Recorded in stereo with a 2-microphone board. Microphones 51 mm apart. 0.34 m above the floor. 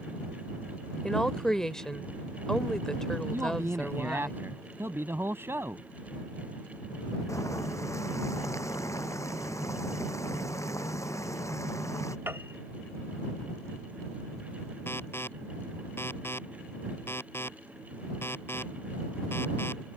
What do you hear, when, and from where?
1.0 s a woman speaking: 10° left (ahead or behind)
3.3 s a man speaking: 55° right (ahead or behind)
7.3 s boiling: 85° left
12.3 s a piano: 45° right (ahead or behind)
14.9 s an alarm: 50° left (ahead or behind)